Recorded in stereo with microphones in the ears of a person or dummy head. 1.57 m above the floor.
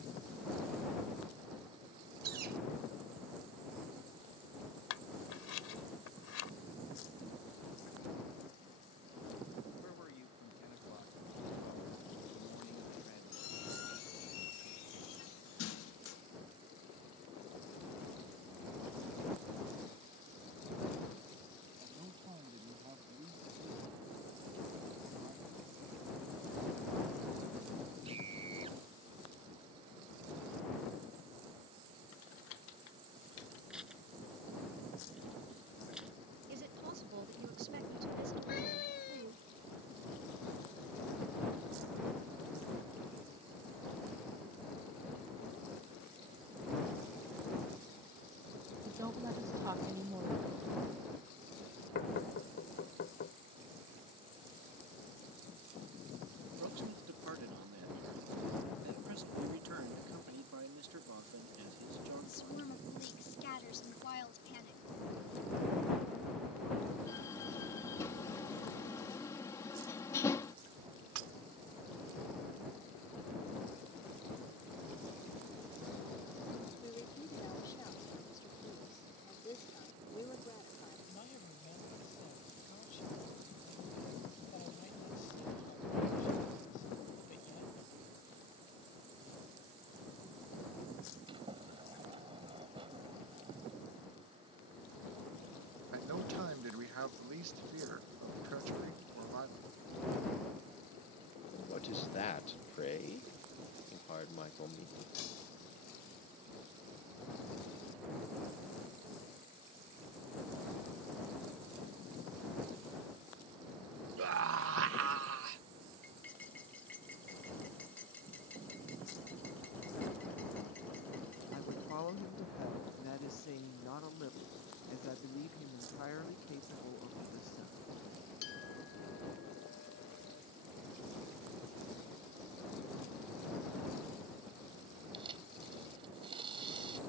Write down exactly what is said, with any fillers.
Where were you from ten o'clock to twelve hours the morning of the tragedy? At no time did we have the least idea what might Is it possible that you expect me to visit you? Don't let us talk anymore. Brooksmith departed on that errand, and presently returned accompanied by Mister Boffin and his jog. A swarm of the lake scatters in wild panic. We repeated our shout for Mister Hughes, and this time we were gratified. And I have remembered the thought that God should have that I might not see how but yet At no time did we have the least fear of treachery or violence. What is that, pray? Inquired Michael meekly. I would follow him to hell, and that is saying not a little, as I believe him entirely capable of either side.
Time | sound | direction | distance
2.2 | a bird | 50° right (ahead or behind) | ?
4.9 | scissors | 70° left (ahead or behind) | ?
9.8 | a man speaking | 75° left (ahead or behind) | ?
13.3 | a squeak | 65° left (ahead or behind) | ?
21.8 | a man speaking | 25° right (ahead or behind) | ?
28.1 | a scream | 30° right (ahead or behind) | ?
32.1 | typing on a keyboard | 80° left | ?
33.7 | tearing paper | centre (ahead or behind) | ?
36.5 | a woman speaking | 50° right (ahead or behind) | ?
38.4 | a cat meowing | 50° left (ahead or behind) | ?
48.9 | a woman speaking | 20° right (ahead or behind) | ?
52.0 | knocking | 50° left (ahead or behind) | ?
56.6 | a man speaking | 80° right | ?
62.2 | a woman speaking | 55° left (ahead or behind) | ?
67.1 | a door slam | 15° left (ahead or behind) | ?
71.2 | breaking glass | 70° right (ahead or behind) | ?
76.8 | a woman speaking | 20° left (ahead or behind) | ?
81.1 | a woman speaking | 45° left (ahead or behind) | ?
91.3 | a sliding door | 25° right (ahead or behind) | ?
95.9 | a man speaking | 70° right (ahead or behind) | ?
101.5 | a man speaking | 40° left (ahead or behind) | ?
105.1 | breaking glass | 80° left | ?
114.2 | a scream | 70° right (ahead or behind) | ?
116.0 | cutlery clinking | 10° left (ahead or behind) | ?
121.5 | a woman speaking | 80° left | ?
128.4 | a clink | 60° left (ahead or behind) | ?
135.1 | tearing paper | 25° right (ahead or behind) | ?